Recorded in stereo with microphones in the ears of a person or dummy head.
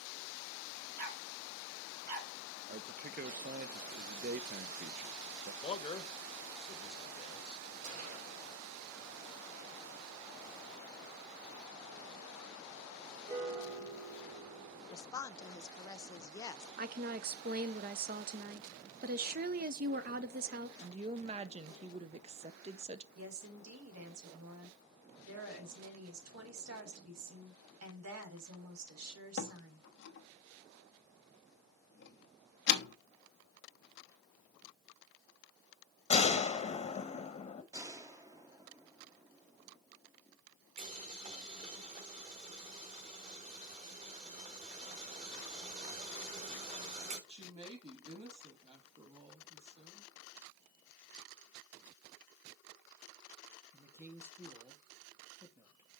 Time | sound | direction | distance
1.0 | a dog barking | 50° right (ahead or behind) | 4.5 m
2.7 | a man speaking | 40° right (ahead or behind) | 0.6 m
5.6 | a man speaking | 30° left (ahead or behind) | 0.8 m
7.8 | a gunshot | 45° right (ahead or behind) | 4.5 m
13.3 | a piano | 30° right (ahead or behind) | 1.3 m
14.9 | a woman speaking | 20° left (ahead or behind) | 0.5 m
16.8 | a woman speaking | 40° right (ahead or behind) | 0.7 m
20.8 | a woman speaking | 30° right (ahead or behind) | 0.6 m
23.1 | a woman speaking | 85° right | 4 m
29.4 | a door slam | 60° left (ahead or behind) | 1.1 m
36.1 | a gunshot | 35° left (ahead or behind) | 0.9 m
37.7 | a gunshot | 15° right (ahead or behind) | 0.9 m
40.8 | boiling | 40° right (ahead or behind) | 1.7 m
47.3 | a woman speaking | 25° right (ahead or behind) | 1.8 m
53.7 | a man speaking | 15° right (ahead or behind) | 2.0 m